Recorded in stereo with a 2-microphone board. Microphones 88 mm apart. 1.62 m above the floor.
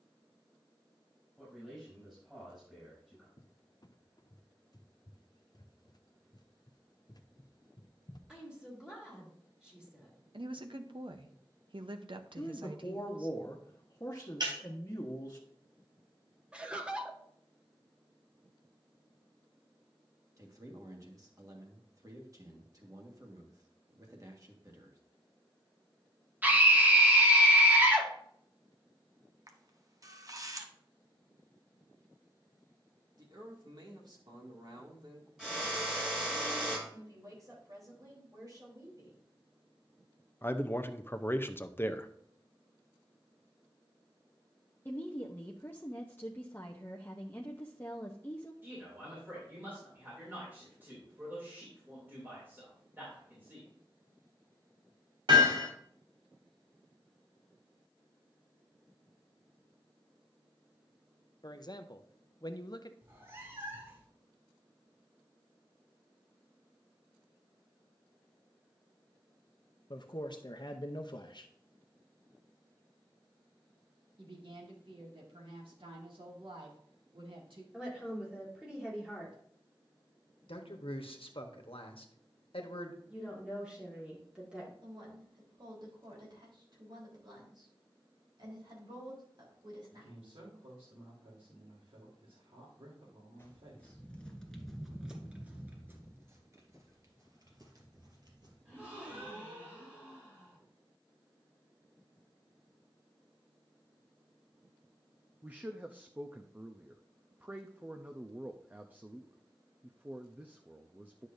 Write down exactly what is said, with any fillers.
What relation does pause bear to content? I am so glad, she said. And he was a good boy. He lived up to During his the ideals. Boer War, horses and mules Take three oranges, a lemon, three of gin, to one of vermouth, with a dash of bitters. The earth may have spun around and... If he wakes up presently, where shall we be? I've been watching the preparations out there. Immediately, Personette stood beside her, having entered the cell as easily... You know, I'm afraid you must let me have your night shift, too, for the sheet won't do by itself. That I can see. For example, when you look at... But of course, there had been no flash. He began to fear that perhaps Dinah's old life would have to... I went home with a pretty heavy heart. Doctor Bruce spoke at last. Edward... You don't know, Cherie, that that... One had pulled the cord attached to one of the blinds, and it had rolled up with a snap. I came so close to my person and I felt his hot grip along my face. We should have spoken earlier, prayed for another world, absolutely, before this world was born.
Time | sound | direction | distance
1.4 | a man speaking | 5° right (ahead or behind) | 4.5 m
3.4 | a cupboard door | 50° left (ahead or behind) | 0.6 m
8.3 | a woman speaking | 10° right (ahead or behind) | 3 m
10.3 | a woman speaking | 65° right (ahead or behind) | 0.8 m
12.4 | a man speaking | 30° left (ahead or behind) | 1.2 m
14.4 | breaking glass | 55° right (ahead or behind) | 3.5 m
16.5 | laughter | 10° right (ahead or behind) | 0.9 m
20.4 | a man speaking | 40° right (ahead or behind) | 1.6 m
26.4 | a scream | 20° right (ahead or behind) | 1.9 m
29.5 | a camera shutter | 40° right (ahead or behind) | 0.8 m
33.2 | a man speaking | 50° right (ahead or behind) | 2 m
35.4 | a drill | 10° right (ahead or behind) | 5 m
36.9 | a woman speaking | 40° right (ahead or behind) | 3.5 m
40.4 | a man speaking | 25° left (ahead or behind) | 0.6 m
44.9 | a woman speaking | 25° left (ahead or behind) | 0.7 m
48.6 | a man speaking | 25° right (ahead or behind) | 3 m
55.3 | hammering | 60° right (ahead or behind) | 4 m
61.4 | a man speaking | 50° left (ahead or behind) | 0.6 m
63.0 | a cat meowing | 30° right (ahead or behind) | 2.5 m
69.9 | a man speaking | 55° left (ahead or behind) | 0.7 m
74.2 | a woman speaking | 70° right (ahead or behind) | 2 m
77.7 | a woman speaking | 5° right (ahead or behind) | 3.5 m
80.5 | a man speaking | 80° left | 1.2 m
83.1 | a woman speaking | 10° right (ahead or behind) | 1.7 m
84.8 | a woman speaking | 55° right (ahead or behind) | 3.5 m
89.9 | a man speaking | 80° right | 3.5 m
93.4 | footsteps | 25° left (ahead or behind) | 1.7 m
98.7 | a gasp | 15° right (ahead or behind) | 4.5 m
105.4 | a man speaking | 20° right (ahead or behind) | 0.5 m